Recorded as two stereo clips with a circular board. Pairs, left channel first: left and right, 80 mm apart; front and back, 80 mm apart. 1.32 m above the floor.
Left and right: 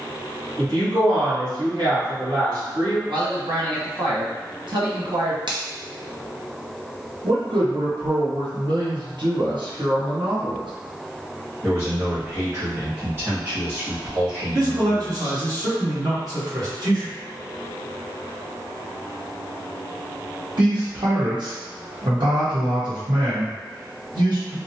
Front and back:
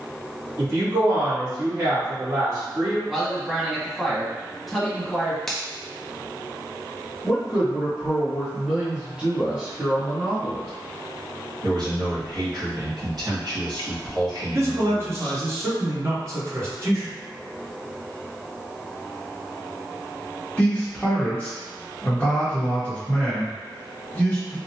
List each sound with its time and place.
0.6 s a woman speaking: 125° right, 1.8 m
3.1 s a man speaking: 90° right, 1.5 m
5.5 s a finger snap: 85° right, 0.7 m
7.2 s a man speaking: 105° right, 1.5 m
11.6 s a man speaking: 150° right, 1.8 m
14.6 s a man speaking: 125° right, 1.3 m
20.6 s a man speaking: 80° right, 1.0 m